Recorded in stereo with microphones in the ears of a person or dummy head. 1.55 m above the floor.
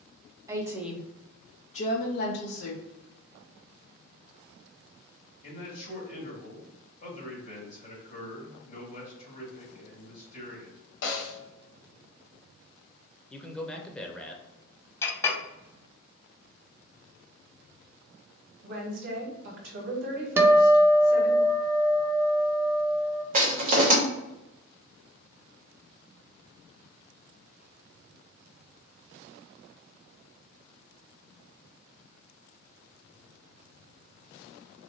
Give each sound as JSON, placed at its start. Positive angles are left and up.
{"t": 0.5, "sound": "a woman speaking", "side_deg": -15, "distance_m": 0.7}
{"t": 5.4, "sound": "a man speaking", "side_deg": 50, "distance_m": 2.0}
{"t": 11.0, "sound": "a snare drum", "side_deg": 65, "distance_m": 1.0}
{"t": 13.3, "sound": "a man speaking", "side_deg": 0, "distance_m": 0.6}
{"t": 15.0, "sound": "a clink", "side_deg": 10, "distance_m": 0.8}
{"t": 18.6, "sound": "a woman speaking", "side_deg": -65, "distance_m": 1.3}
{"t": 20.4, "sound": "a guitar", "side_deg": -15, "distance_m": 0.5}
{"t": 23.3, "sound": "crushing", "side_deg": -40, "distance_m": 1.0}